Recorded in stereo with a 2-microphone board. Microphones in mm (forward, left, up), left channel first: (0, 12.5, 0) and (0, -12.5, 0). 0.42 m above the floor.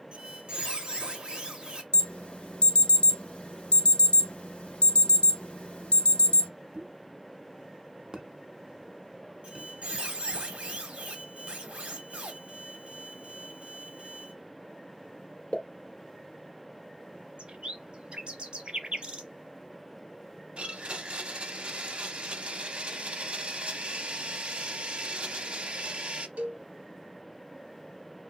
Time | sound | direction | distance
0.1 | a squeak | 45° right (ahead or behind) | 0.9 m
1.9 | an alarm | 45° left (ahead or behind) | 1.0 m
6.7 | a pop | 35° right (ahead or behind) | 0.6 m
9.4 | a squeak | 65° right (ahead or behind) | 1.2 m
15.5 | a pop | 35° left (ahead or behind) | 1.1 m
17.4 | a bird | 45° right (ahead or behind) | 0.8 m
20.6 | a blender | 50° right (ahead or behind) | 0.5 m
26.4 | a cowbell | 90° right | 0.8 m